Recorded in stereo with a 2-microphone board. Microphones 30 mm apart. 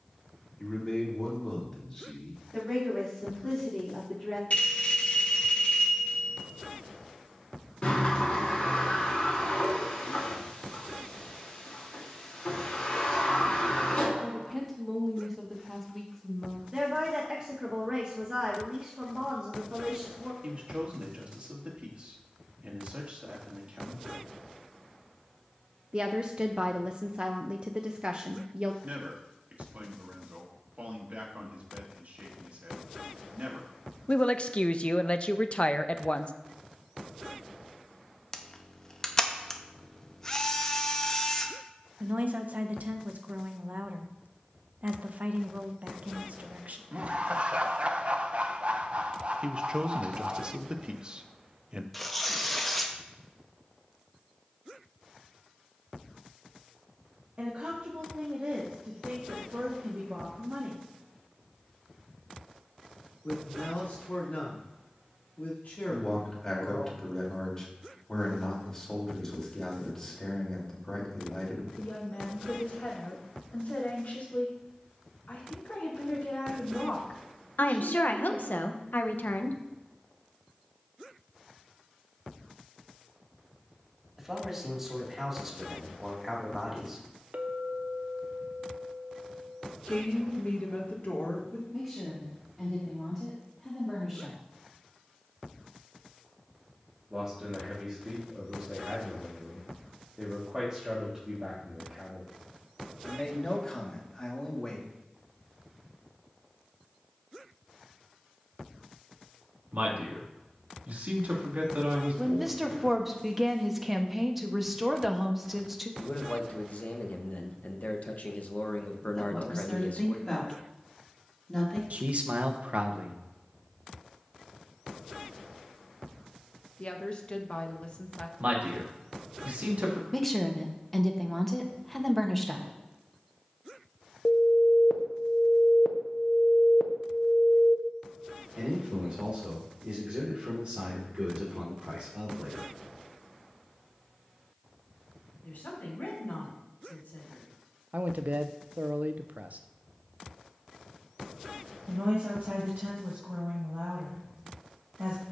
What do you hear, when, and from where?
0.6 s a man speaking: 25° left (ahead or behind), 3 m
2.5 s a woman speaking: 20° left (ahead or behind), 3.5 m
4.5 s a bell: 50° left (ahead or behind), 1.3 m
7.8 s a sliding door: 45° left (ahead or behind), 3 m
14.2 s a woman speaking: 5° left (ahead or behind), 1.6 m
16.7 s a woman speaking: 15° right (ahead or behind), 1.4 m
20.4 s a man speaking: 40° right (ahead or behind), 2.5 m
25.9 s a woman speaking: 30° right (ahead or behind), 0.6 m
28.8 s a man speaking: 55° right (ahead or behind), 1.8 m
34.1 s a woman speaking: 40° left (ahead or behind), 0.5 m
38.3 s a camera shutter: 20° left (ahead or behind), 0.8 m
42.0 s a woman speaking: 60° right (ahead or behind), 0.9 m
46.9 s laughter: 45° right (ahead or behind), 0.8 m
49.4 s a man speaking: 30° right (ahead or behind), 0.5 m
51.9 s tearing paper: 5° left (ahead or behind), 0.9 m
57.4 s a woman speaking: 50° right (ahead or behind), 1.6 m
63.2 s a man speaking: 65° left (ahead or behind), 3 m
65.9 s a man speaking: 25° left (ahead or behind), 3.5 m
71.8 s a woman speaking: 60° left (ahead or behind), 3 m
77.6 s a woman speaking: 75° left (ahead or behind), 0.8 m
84.2 s a man speaking: 5° right (ahead or behind), 2 m
87.3 s a clink: 65° right (ahead or behind), 0.6 m
89.9 s a woman speaking: 60° left (ahead or behind), 2.0 m
91.7 s a woman speaking: 10° left (ahead or behind), 2 m
97.1 s a man speaking: 20° right (ahead or behind), 1.7 m
103.0 s a man speaking: 25° left (ahead or behind), 1.8 m
109.7 s a man speaking: 65° right (ahead or behind), 2.5 m
112.2 s a woman speaking: 5° right (ahead or behind), 1.1 m
116.0 s a man speaking: 55° left (ahead or behind), 1.0 m
119.2 s a woman speaking: 20° left (ahead or behind), 2.5 m
121.9 s a man speaking: 50° right (ahead or behind), 1.0 m
126.8 s a woman speaking: 40° left (ahead or behind), 1.2 m
128.4 s a man speaking: 55° right (ahead or behind), 2 m
130.1 s a woman speaking: 10° left (ahead or behind), 1.1 m
134.2 s an alarm: 60° left (ahead or behind), 0.6 m
138.6 s a man speaking: 40° right (ahead or behind), 3.5 m
145.4 s a woman speaking: 90° left, 3.5 m
147.9 s a man speaking: 65° right (ahead or behind), 0.6 m
151.9 s a woman speaking: 70° right (ahead or behind), 1.9 m